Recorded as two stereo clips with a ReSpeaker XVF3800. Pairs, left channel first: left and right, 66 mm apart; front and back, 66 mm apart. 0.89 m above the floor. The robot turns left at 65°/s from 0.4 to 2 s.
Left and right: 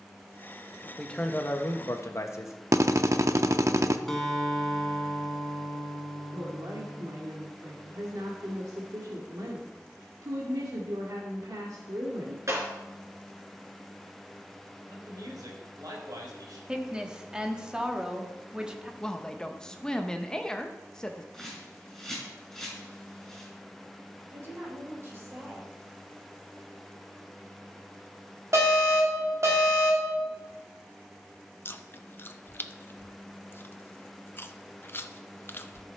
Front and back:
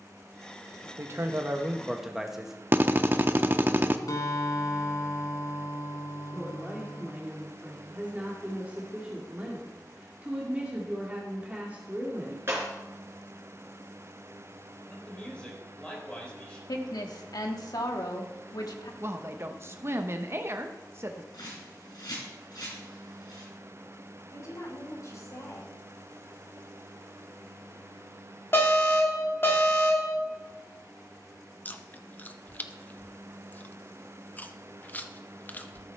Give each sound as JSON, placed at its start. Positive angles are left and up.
{"t": 1.0, "sound": "a man speaking", "azimuth_deg": 165, "distance_m": 1.2}
{"t": 2.7, "sound": "a drill", "azimuth_deg": -120, "distance_m": 0.6}
{"t": 4.1, "sound": "a guitar", "azimuth_deg": 5, "distance_m": 1.6}
{"t": 6.3, "sound": "a woman speaking", "azimuth_deg": -110, "distance_m": 1.8}
{"t": 12.5, "sound": "breaking glass", "azimuth_deg": -130, "distance_m": 4.0}
{"t": 14.9, "sound": "a man speaking", "azimuth_deg": -70, "distance_m": 3.5}
{"t": 16.7, "sound": "a woman speaking", "azimuth_deg": -10, "distance_m": 1.4}
{"t": 19.0, "sound": "a woman speaking", "azimuth_deg": 165, "distance_m": 0.8}
{"t": 21.3, "sound": "a bird", "azimuth_deg": 5, "distance_m": 6.0}
{"t": 24.3, "sound": "a woman speaking", "azimuth_deg": -40, "distance_m": 4.5}
{"t": 28.5, "sound": "an alarm", "azimuth_deg": -50, "distance_m": 3.5}
{"t": 31.6, "sound": "chewing", "azimuth_deg": 50, "distance_m": 0.5}